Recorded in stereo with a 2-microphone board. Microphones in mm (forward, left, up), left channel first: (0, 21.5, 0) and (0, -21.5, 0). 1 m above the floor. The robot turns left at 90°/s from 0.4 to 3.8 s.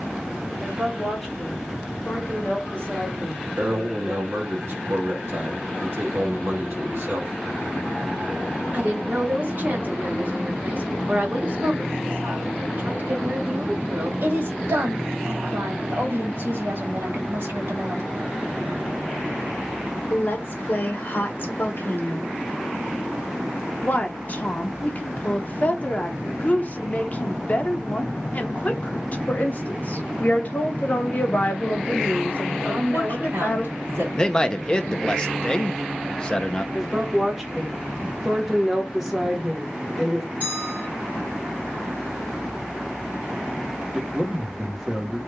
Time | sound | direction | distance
0.6 | a woman speaking | 130° right | 2.5 m
3.6 | a man speaking | 55° right (ahead or behind) | 2 m
8.7 | a woman speaking | 45° right (ahead or behind) | 1.8 m
14.2 | a woman speaking | 65° right (ahead or behind) | 1.9 m
20.1 | a woman speaking | 50° left (ahead or behind) | 1.2 m
23.8 | a woman speaking | 40° left (ahead or behind) | 0.9 m
29.3 | a woman speaking | 40° left (ahead or behind) | 1.4 m
32.6 | a woman speaking | 65° right (ahead or behind) | 1.8 m
34.2 | a man speaking | 20° left (ahead or behind) | 0.6 m
36.7 | a woman speaking | 10° right (ahead or behind) | 1.6 m
40.4 | a bell | 45° right (ahead or behind) | 2 m
43.9 | a man speaking | 15° right (ahead or behind) | 1.3 m